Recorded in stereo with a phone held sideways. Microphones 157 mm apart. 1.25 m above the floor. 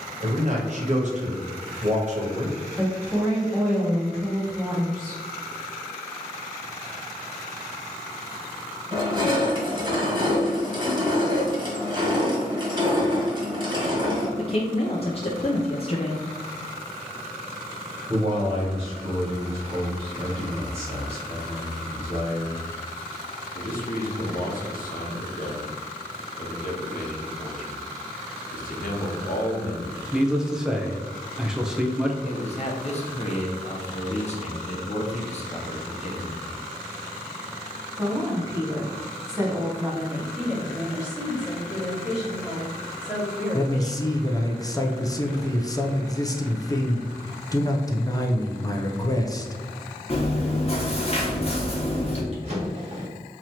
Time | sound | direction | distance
0.2 | a man speaking | 50° right (ahead or behind) | 1.2 m
2.8 | a woman speaking | centre (ahead or behind) | 1.0 m
8.9 | crushing | 30° right (ahead or behind) | 1.4 m
14.4 | a woman speaking | 40° left (ahead or behind) | 0.5 m
18.1 | a man speaking | 35° right (ahead or behind) | 1.8 m
23.6 | a man speaking | 60° left (ahead or behind) | 1.0 m
30.1 | a man speaking | 5° right (ahead or behind) | 0.7 m
32.2 | a man speaking | 45° left (ahead or behind) | 0.8 m
38.0 | a woman speaking | 20° right (ahead or behind) | 1.0 m
40.3 | a woman speaking | 10° right (ahead or behind) | 1.8 m
43.5 | a man speaking | 25° left (ahead or behind) | 0.5 m
50.1 | chewing | 40° left (ahead or behind) | 0.9 m
52.3 | a drawer | 40° right (ahead or behind) | 1.7 m